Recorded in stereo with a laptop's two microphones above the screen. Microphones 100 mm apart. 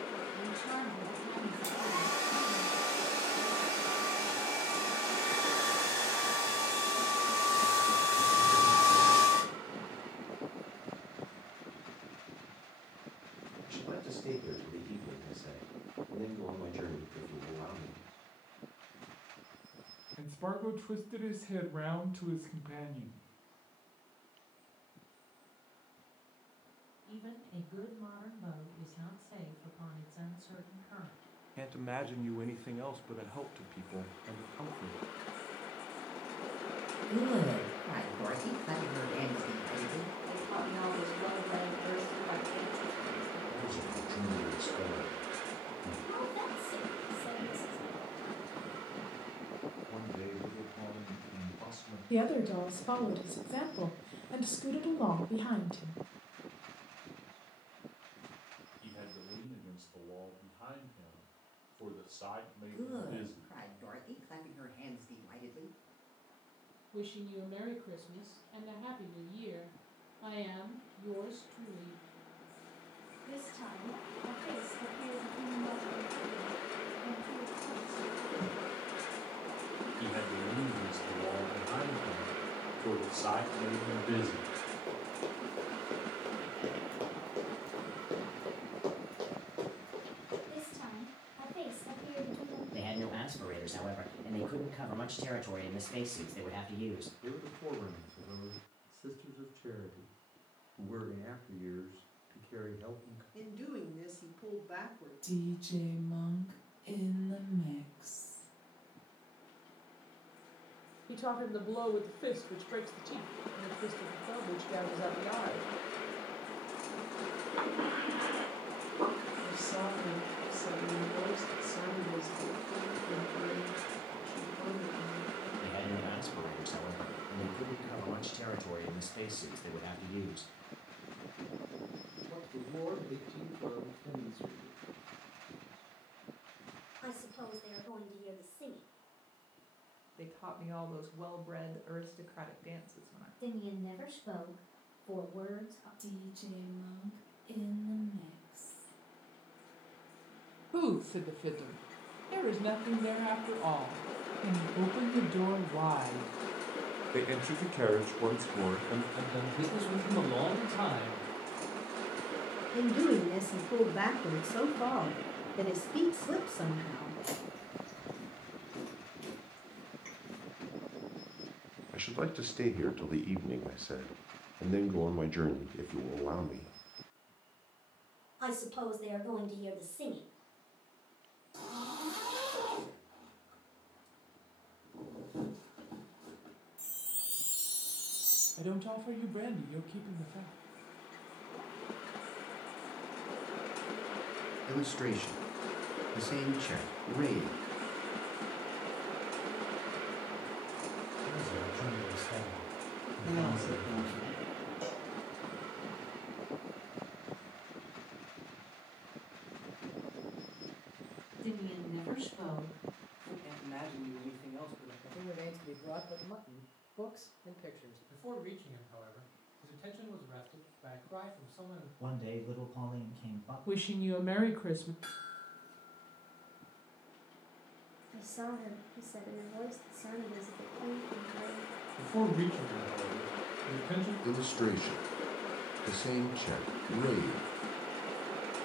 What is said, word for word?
Stay here till the evening, I say, and then go on my journey if you will allow me. And Spargo twisted his head round to his companion. Even a good modern boat is not safe upon its uncertain current. Can't imagine you anything else but a help to people and a comfort. Good, cried Dorothy, cutting her end of the baby. They taught me all this well-read verse like eight. Oh, that's One day, little Paul and Osman. The other dolls followed his example and scooted along behind him. He had to lean against the wall behind him, for the sight made him dizzy. Good, cried Dorothy, clapping her hands delightedly. Wishing you a Merry Christmas and a Happy New Year. I am yours truly. This time, a face appeared between mother and baby, and drew closer. He had to lean against the wall behind him, for the sight made him busy. This time, a face appeared between them. They had no aspirators, however, and they couldn't cover much territory in the spacesuits they would have to use. They were the forerunners of those Sisters of Charity, who were in after years to carry help and in doing this, he pulled backwards. D J Monk in the mix. He taught him the blow with the fist which breaks the teeth, and the twist of the thumb which gouges out the eye. I saw him, said in a voice that sounded as though and brave. She pointed at me. They had no aspirators, however, and they couldn't cover much territory in the spacesuits they would have to use. The War of eighteen twelve ends with it. I suppose they are going to hear the singing. They taught me all those well-bred aristocratic dances when I... Simeon never spoke, for words of D J Monk in the mix. Who, said the fiddler, there is nothing there after all. And he opened the door wide. They entered the carriage once more, and, and then it was with him a long time. In doing this, he pulled backward so far that his feet slipped somehow. I should like to stay here till the evening, I said, and then go on my journey, if you will allow me. I suppose they are going to hear the singing. I don't offer you brandy, you're keeping the fat. Illustration. The same check. Raid. Simeon never spoke. I can't imagine you anything else but nothing remains to be brought but mutton, books, and pictures. Before reaching him, however, his attention was arrested by a cry from someone. One day, little Pauline came up, wishing you a Merry Christmas. I saw her, he said in a voice that sounded as if it came from her. Before reaching him, however, his attention. Illustration. The same check. Raid.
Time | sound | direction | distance
0.3 | a woman speaking | 55° left (ahead or behind) | 0.5 m
1.6 | a hair dryer | 30° left (ahead or behind) | 1.3 m
13.7 | a man speaking | 50° right (ahead or behind) | 1.7 m
20.2 | a man speaking | 15° right (ahead or behind) | 0.7 m
27.1 | a woman speaking | 65° right (ahead or behind) | 2.5 m
31.6 | a man speaking | 10° right (ahead or behind) | 0.5 m
37.1 | a man speaking | 15° right (ahead or behind) | 0.9 m
40.3 | a woman speaking | 70° right (ahead or behind) | 1.9 m
43.5 | a man speaking | 50° right (ahead or behind) | 1.5 m
46.1 | a woman speaking | 65° left (ahead or behind) | 0.8 m
49.9 | a man speaking | 50° left (ahead or behind) | 1.2 m
52.1 | a woman speaking | 55° left (ahead or behind) | 0.7 m
58.8 | a man speaking | 50° right (ahead or behind) | 2 m
62.7 | a man speaking | 20° left (ahead or behind) | 1.6 m
66.9 | a woman speaking | 70° right (ahead or behind) | 0.8 m
73.2 | a woman speaking | 20° left (ahead or behind) | 2.5 m
78.4 | a snare drum | 25° right (ahead or behind) | 0.9 m
80.0 | a man speaking | 5° right (ahead or behind) | 2.0 m
84.9 | running footsteps | 35° left (ahead or behind) | 1.2 m
90.5 | a woman speaking | 70° right (ahead or behind) | 2.5 m
92.7 | a man speaking | 5° right (ahead or behind) | 1.3 m
97.2 | a man speaking | 30° right (ahead or behind) | 1.4 m
103.3 | a woman speaking | 5° left (ahead or behind) | 1.6 m
105.2 | a woman speaking | 75° left (ahead or behind) | 1.9 m
111.1 | a woman speaking | 40° left (ahead or behind) | 0.6 m
117.6 | a cough | 60° right (ahead or behind) | 1.9 m
119.4 | a woman speaking | 10° left (ahead or behind) | 1.8 m
125.6 | a man speaking | 45° left (ahead or behind) | 0.9 m
132.3 | a man speaking | 40° right (ahead or behind) | 1.3 m
137.0 | a woman speaking | 30° left (ahead or behind) | 1.9 m
140.2 | a woman speaking | 20° right (ahead or behind) | 0.7 m
143.4 | a woman speaking | 45° left (ahead or behind) | 1.4 m
146.0 | a woman speaking | 60° right (ahead or behind) | 1.4 m
150.7 | a woman speaking | 65° right (ahead or behind) | 0.5 m
157.1 | a man speaking | 25° right (ahead or behind) | 0.5 m
159.1 | a man speaking | 60° right (ahead or behind) | 1.5 m
162.7 | a woman speaking | 10° left (ahead or behind) | 0.6 m
167.2 | chewing | 70° left (ahead or behind) | 1.8 m
171.9 | a man speaking | 15° right (ahead or behind) | 0.6 m
178.4 | a woman speaking | 80° right | 2.0 m
181.5 | a zipper | 70° right (ahead or behind) | 2.5 m
186.8 | a chime | 25° right (ahead or behind) | 1.4 m
188.6 | a woman speaking | 55° right (ahead or behind) | 0.6 m
194.7 | a man speaking | 5° left (ahead or behind) | 0.5 m
201.3 | a man speaking | 60° right (ahead or behind) | 2.5 m
203.2 | a woman speaking | 50° right (ahead or behind) | 2 m
204.8 | a cowbell | 20° right (ahead or behind) | 0.7 m
211.4 | a woman speaking | 70° left (ahead or behind) | 2 m
213.4 | a man speaking | 5° left (ahead or behind) | 2 m
215.0 | a man speaking | 35° left (ahead or behind) | 0.9 m
218.1 | a man speaking | 35° right (ahead or behind) | 2 m
222.0 | a man speaking | 65° right (ahead or behind) | 1.9 m
223.7 | a woman speaking | 20° left (ahead or behind) | 0.5 m
225.0 | a chime | 40° right (ahead or behind) | 1.4 m
228.1 | a woman speaking | 30° right (ahead or behind) | 0.5 m
232.0 | a man speaking | 5° left (ahead or behind) | 0.8 m
234.2 | a man speaking | 50° left (ahead or behind) | 0.6 m